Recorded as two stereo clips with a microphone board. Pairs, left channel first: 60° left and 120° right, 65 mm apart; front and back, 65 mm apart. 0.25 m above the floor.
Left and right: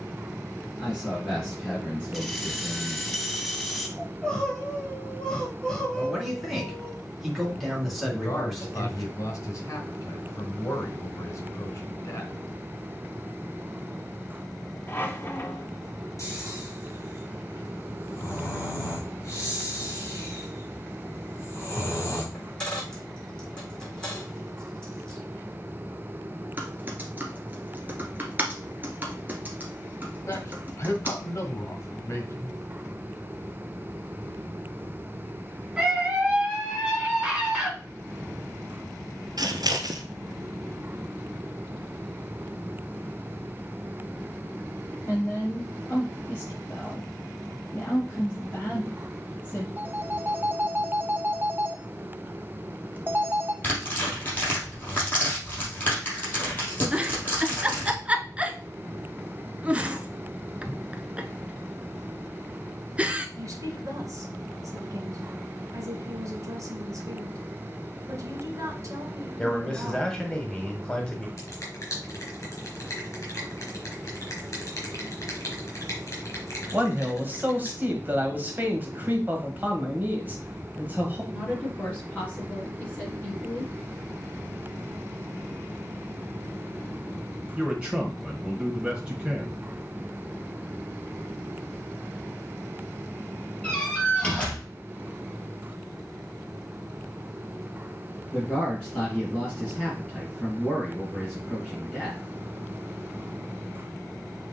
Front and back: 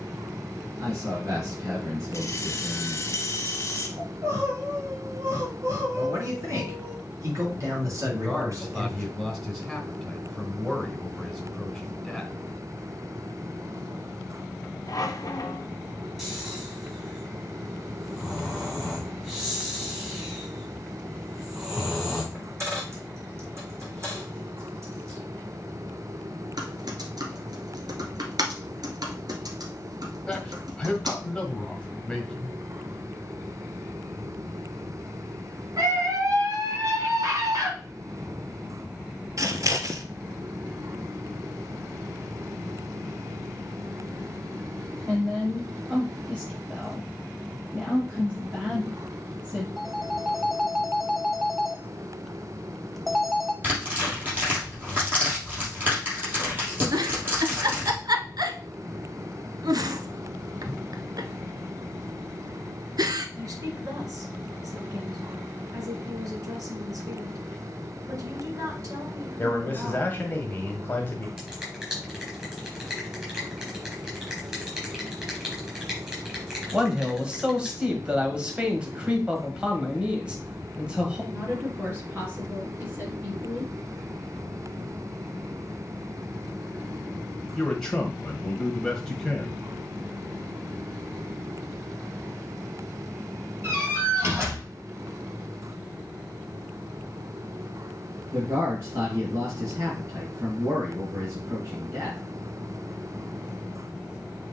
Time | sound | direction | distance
0.8 | a man speaking | 140° left | 3.5 m
2.1 | keys jangling | 30° right | 1.4 m
4.0 | crying | 140° left | 1.9 m
6.0 | a man speaking | 150° left | 3.5 m
8.1 | a man speaking | 95° left | 2.5 m
14.9 | a squeak | 5° left | 0.9 m
16.2 | snoring | 100° left | 3.5 m
22.3 | a dropped coin | 135° left | 5 m
26.6 | typing on a keyboard | 175° left | 1.6 m
30.3 | a man speaking | 85° left | 2 m
35.8 | a scream | 165° left | 2.5 m
39.4 | scissors | 140° right | 1.1 m
45.1 | a woman speaking | 120° left | 3.5 m
49.8 | a phone ringing | 90° right | 1.0 m
53.6 | tearing paper | 120° left | 3.5 m
56.9 | a giggle | 170° left | 0.7 m
63.4 | a woman speaking | 155° right | 2.5 m
69.4 | a man speaking | 10° right | 1.7 m
71.4 | a finger snap | 105° left | 4 m
76.7 | a man speaking | 125° right | 1.6 m
81.3 | a woman speaking | 125° left | 4 m
87.5 | a man speaking | 70° right | 1.2 m
93.6 | a door slam | 135° left | 3.5 m
98.3 | a man speaking | 140° left | 3 m